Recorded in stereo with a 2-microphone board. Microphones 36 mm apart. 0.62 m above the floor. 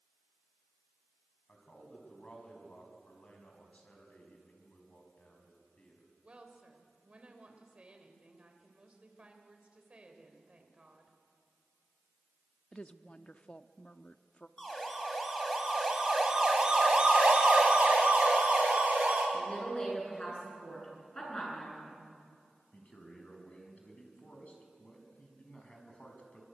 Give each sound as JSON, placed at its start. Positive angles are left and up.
{"t": 1.5, "sound": "a man speaking", "side_deg": 35, "distance_m": 5.0}
{"t": 6.2, "sound": "a woman speaking", "side_deg": -35, "distance_m": 3.0}
{"t": 12.7, "sound": "a woman speaking", "side_deg": 35, "distance_m": 0.7}
{"t": 14.6, "sound": "a siren", "side_deg": 5, "distance_m": 3.5}
{"t": 19.3, "sound": "a woman speaking", "side_deg": 25, "distance_m": 8.5}
{"t": 22.7, "sound": "a man speaking", "side_deg": 35, "distance_m": 4.5}